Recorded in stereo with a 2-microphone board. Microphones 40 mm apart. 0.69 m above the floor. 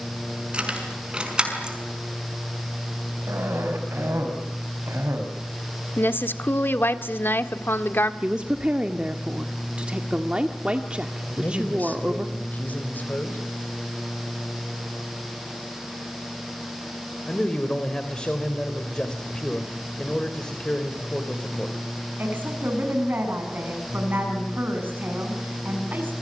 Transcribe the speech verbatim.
Nessus coolly wipes his knife upon the garment. He was preparing, therefore, to take the light white jacket which he wore over. I knew you would only have to show him that it was just pure in order to secure his cordial support. Except the ribbon red I bear from Madame Furr's tail and ice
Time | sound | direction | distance
0.5 | keys jangling | 25° right (ahead or behind) | 6 m
3.3 | a cough | 80° right | 4.5 m
6.0 | a woman speaking | 65° left (ahead or behind) | 1.6 m
8.2 | a woman speaking | 25° right (ahead or behind) | 1.8 m
11.3 | a man speaking | 40° left (ahead or behind) | 4 m
17.3 | a man speaking | 20° left (ahead or behind) | 3 m
22.2 | a woman speaking | 50° right (ahead or behind) | 8 m